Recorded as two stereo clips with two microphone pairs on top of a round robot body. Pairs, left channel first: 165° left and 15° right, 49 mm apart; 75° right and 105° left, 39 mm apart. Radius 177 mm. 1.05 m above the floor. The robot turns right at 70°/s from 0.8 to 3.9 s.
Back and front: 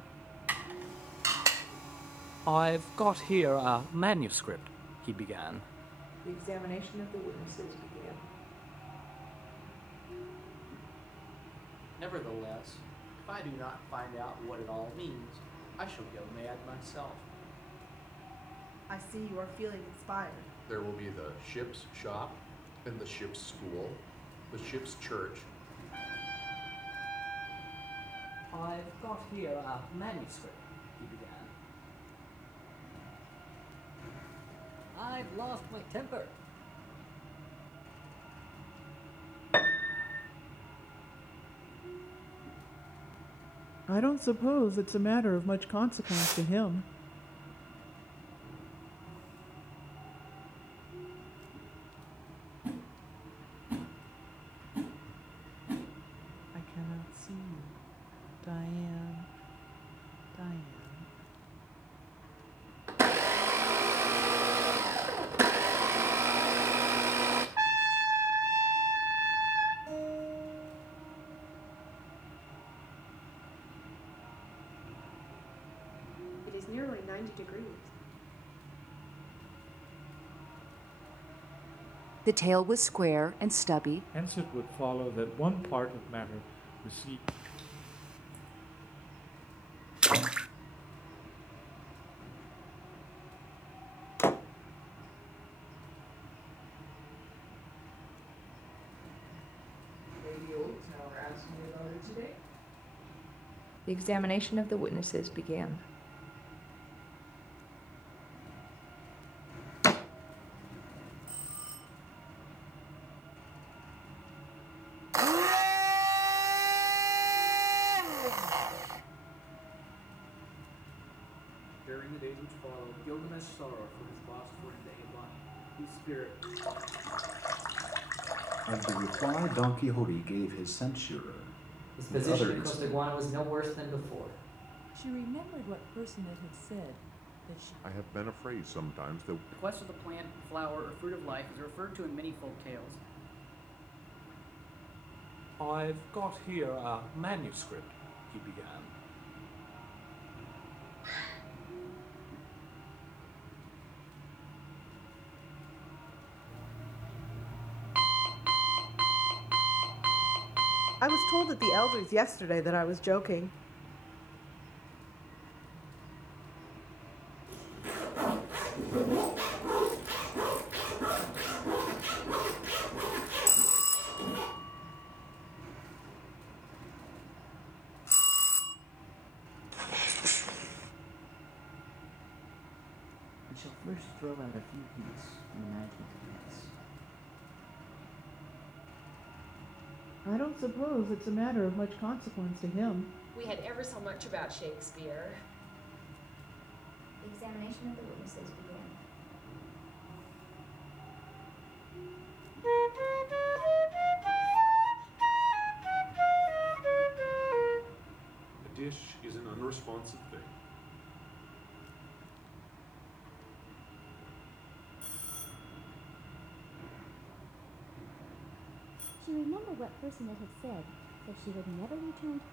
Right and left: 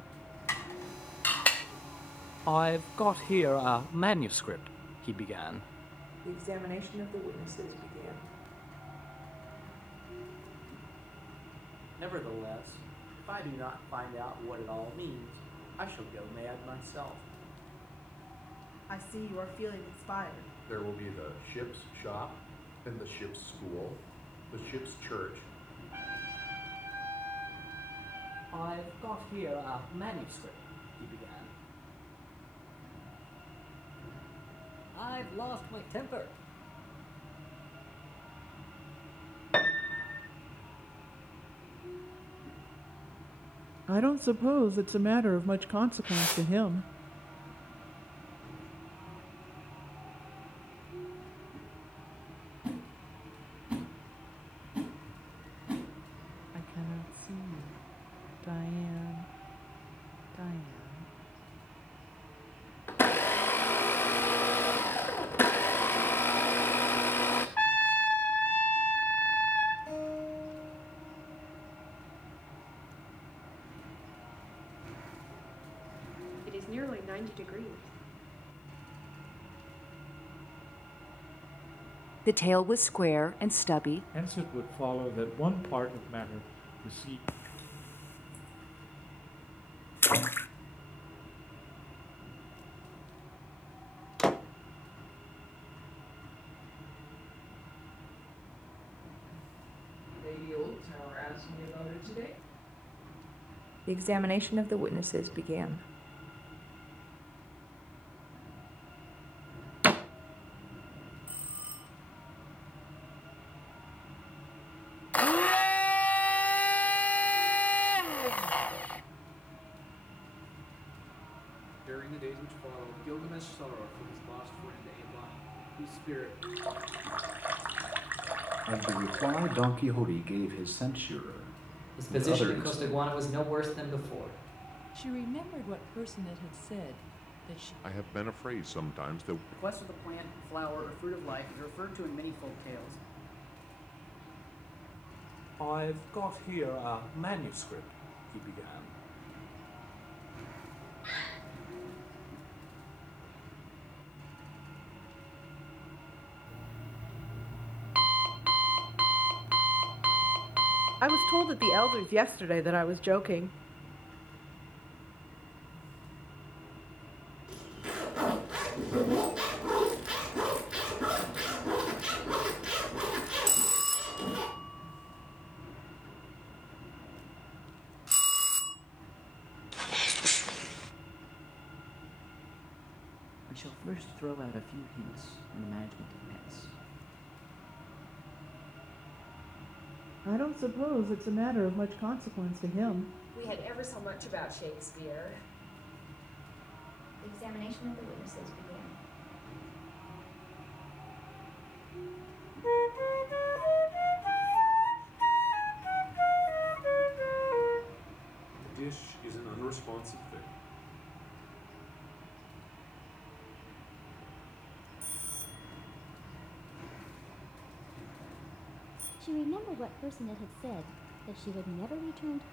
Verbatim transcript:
I've got here a manuscript, he began. The examination of the witnesses began. Nevertheless, if I do not find out what it all means, I shall go mad myself. I see you are feeling inspired. There will be the ship's shop, and the ship's school, the ship's church. I've got here a manuscript, he began. I've lost my temper. I don't suppose it's a matter of much consequence to him. I cannot see you. Diane. Diane. It is nearly ninety degrees. The tail was square and stubby. Hence it would follow that one part of matter received. Lady Oldtower asked me about it today. The examination of the witnesses began. During the days which followed, Gilgamesh sorrowed for his lost friend Eabani, whose spirit... And the reply Don Quixote gave his censurer. His position in Costaguana was no worse than before. She remembered what Percinet had said, that she... I have been afraid sometimes that... The quest of the plant, flower, or fruit of life is referred to in many folk tales. I've got here a manuscript, he began. I was told at the elders yesterday that I was joking. I shall first throw out a few hints on the management of nets. I don't suppose it's a matter of much consequence to him. We had ever so much about Shakespeare. The examination of the witnesses began. The dish is an unresponsive thing. She remembered what Percinet had said, that she would never return to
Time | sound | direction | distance
0.5 | dishes clattering | 70° right | 1.1 m
2.5 | a man speaking | 135° right | 0.6 m
6.2 | a woman speaking | 115° left | 4.5 m
12.0 | a man speaking | 85° left | 3.5 m
18.9 | a woman speaking | 50° right | 2 m
20.7 | a man speaking | 115° right | 3 m
25.9 | a trumpet | 105° left | 5 m
28.5 | a man speaking | 140° left | 3 m
34.9 | a man speaking | 50° right | 2 m
39.5 | a piano | 140° right | 0.7 m
43.9 | a woman speaking | 130° left | 0.6 m
46.0 | a whoosh | 20° right | 2.5 m
52.6 | a whoosh | 40° left | 6.5 m
56.5 | a woman speaking | 55° left | 0.9 m
62.9 | a blender | 50° right | 0.8 m
67.6 | a trumpet | 30° right | 1.2 m
69.9 | a guitar | 15° right | 6.5 m
76.5 | a woman speaking | 170° left | 3 m
82.3 | a woman speaking | 40° right | 0.6 m
84.1 | a man speaking | 135° right | 1.2 m
87.3 | a splash | 85° right | 0.7 m
94.2 | a door slam | 155° right | 0.8 m
100.2 | a woman speaking | 20° right | 8 m
103.9 | a woman speaking | 110° left | 1.2 m
109.8 | a door slam | 155° left | 0.9 m
111.3 | a bell | 55° left | 3 m
115.1 | a blender | 20° right | 0.6 m
121.9 | a man speaking | 165° right | 3.5 m
126.4 | a running tap | 150° left | 0.9 m
128.7 | a man speaking | 145° left | 3 m
132.0 | a man speaking | 20° left | 4 m
134.9 | a woman speaking | straight ahead | 1.4 m
137.8 | a man speaking | 15° left | 0.5 m
139.5 | a man speaking | 65° right | 2 m
145.6 | a man speaking | 65° right | 2.5 m
151.0 | a bird | 20° right | 7.5 m
156.5 | an alarm clock | 45° left | 3 m
161.0 | a woman speaking | 145° left | 0.9 m
167.5 | a zipper | 35° left | 6.5 m
173.5 | a bell | 160° right | 0.6 m
179.7 | a sneeze | 10° left | 1.5 m
183.5 | a man speaking | 5° left | 1.1 m
190.2 | a woman speaking | 105° left | 1.2 m
193.3 | a woman speaking | 85° right | 3 m
197.2 | a woman speaking | 5° right | 6.5 m
202.6 | a flute | 90° right | 1.1 m
208.6 | a man speaking | 75° right | 3 m
215.0 | a bell | 105° left | 4.5 m
219.2 | a woman speaking | 10° left | 1.1 m